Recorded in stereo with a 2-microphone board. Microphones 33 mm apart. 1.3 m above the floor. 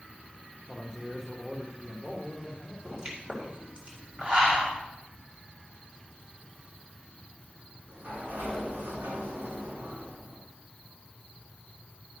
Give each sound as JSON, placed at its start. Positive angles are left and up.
{"t": 0.7, "sound": "a man speaking", "side_deg": -5, "distance_m": 1.5}
{"t": 2.9, "sound": "a pop", "side_deg": -30, "distance_m": 3.5}
{"t": 7.9, "sound": "a sliding door", "side_deg": -70, "distance_m": 4.0}